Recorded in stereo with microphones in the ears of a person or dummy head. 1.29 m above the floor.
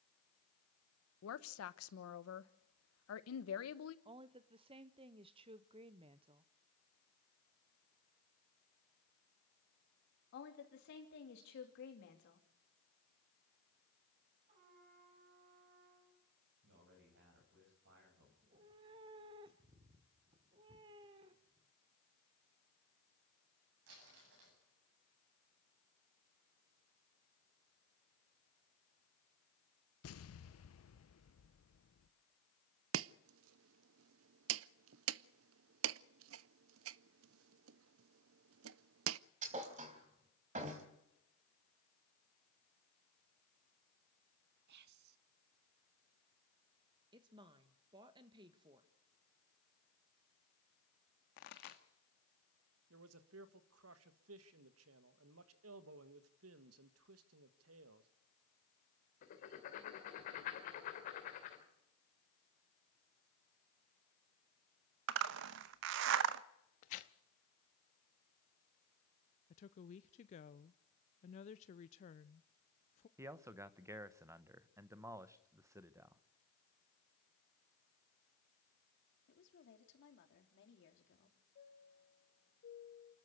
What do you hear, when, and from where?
1.2 s a woman speaking: 85° left, 1.1 m
4.0 s a woman speaking: 25° right (ahead or behind), 0.7 m
10.3 s a woman speaking: 55° left (ahead or behind), 3 m
14.5 s a trumpet: 40° right (ahead or behind), 8.5 m
16.6 s a man speaking: 55° right (ahead or behind), 9.5 m
18.4 s a cat meowing: 20° right (ahead or behind), 1.0 m
23.9 s crumpling: 90° right, 9 m
30.0 s an explosion: 70° left (ahead or behind), 1.0 m
32.9 s chopping: 75° right (ahead or behind), 0.5 m
39.4 s a thud: 40° right (ahead or behind), 3.5 m
44.7 s whispering: 60° right (ahead or behind), 1.6 m
47.1 s a woman speaking: 25° right (ahead or behind), 1.6 m
51.4 s a pop: 50° left (ahead or behind), 1.5 m
52.9 s a man speaking: 85° right, 1.5 m
59.2 s writing: 40° left (ahead or behind), 2.5 m
65.1 s a zipper: 65° right (ahead or behind), 0.8 m
66.8 s tearing paper: 45° left (ahead or behind), 0.8 m
69.5 s a woman speaking: 40° left (ahead or behind), 0.5 m
73.2 s a man speaking: 15° right (ahead or behind), 0.8 m
79.3 s a woman speaking: 70° left (ahead or behind), 3 m
81.5 s a chime: 45° left (ahead or behind), 2 m